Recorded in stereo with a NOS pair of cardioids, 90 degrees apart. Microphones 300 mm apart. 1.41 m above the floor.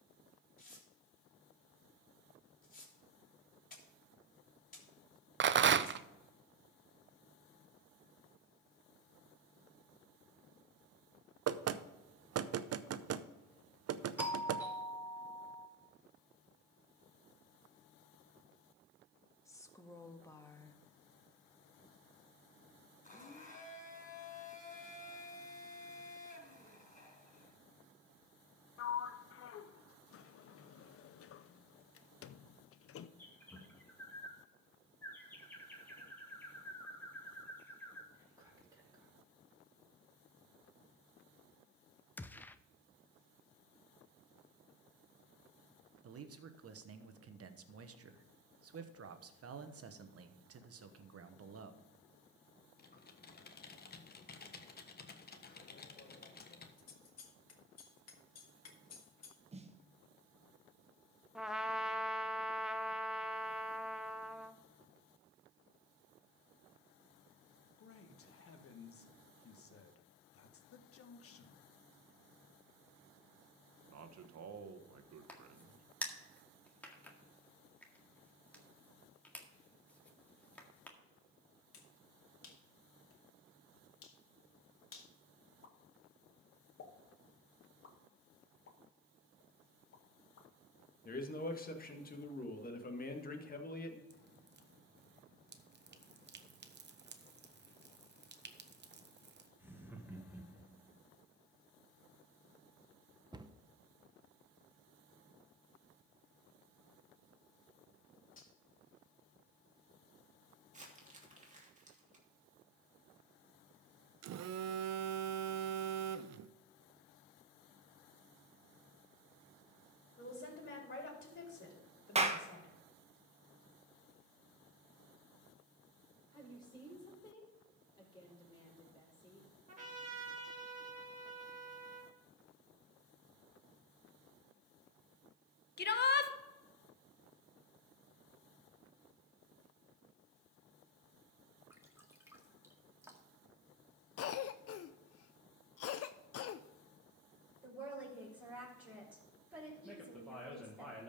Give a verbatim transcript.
Scroll bar, the leaves were glistening with condensed moisture. Swift drops fell incessantly to the soaking ground below. Great heavens, he said. That's the junction. Not at all, my good friend. There is no exception to the rule that if a man drink heavily at... We'll send a man right up to fix it, the man said. Have you seen something? Again demanded Bessie. Get off! The whirligigs are after it. But it Pick up the bios and buy another.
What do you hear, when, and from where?
0.6 s tearing paper: 30° left, 4 m
5.4 s a rattle: 40° right, 0.6 m
11.5 s knocking: 55° right, 0.7 m
14.2 s a doorbell: 5° right, 5 m
19.4 s a woman speaking: 10° left, 1.6 m
23.0 s a blender: 25° left, 5 m
28.8 s a sliding door: 50° left, 0.7 m
33.2 s a bird: 5° left, 2.5 m
38.1 s whispering: 10° right, 5.5 m
42.2 s a gunshot: 5° left, 0.5 m
46.0 s a man speaking: 50° right, 1.2 m
52.8 s typing on a keyboard: 35° left, 1.4 m
56.8 s scissors: 55° left, 2 m
59.5 s a snare drum: 20° right, 0.9 m
61.4 s a trumpet: straight ahead, 0.8 m
67.8 s a man speaking: 50° left, 1.7 m
73.9 s a man speaking: 60° right, 1.3 m
75.3 s a crack: 5° left, 1.8 m
81.7 s a finger snap: 45° left, 2.5 m
85.6 s a pop: 45° left, 1.7 m
91.0 s a man speaking: 30° left, 1.8 m
94.1 s dripping: 35° right, 1.1 m
99.6 s laughter: 5° right, 1.6 m
103.3 s a cupboard door: 15° right, 0.7 m
108.4 s cutlery clinking: 30° left, 3 m
110.7 s crumpling: 25° right, 3 m
114.2 s a phone buzzing: 65° right, 0.6 m
120.2 s a woman speaking: 35° left, 4 m
122.2 s a clap: 20° right, 1.4 m
126.3 s a woman speaking: 15° left, 5.5 m
129.7 s a trumpet: 25° right, 3.5 m
135.8 s a shout: 35° left, 1.4 m
141.7 s dripping: 10° right, 1.9 m
144.2 s a cough: 55° left, 0.6 m
147.6 s a woman speaking: 5° right, 5 m
149.8 s a man speaking: 5° left, 1.9 m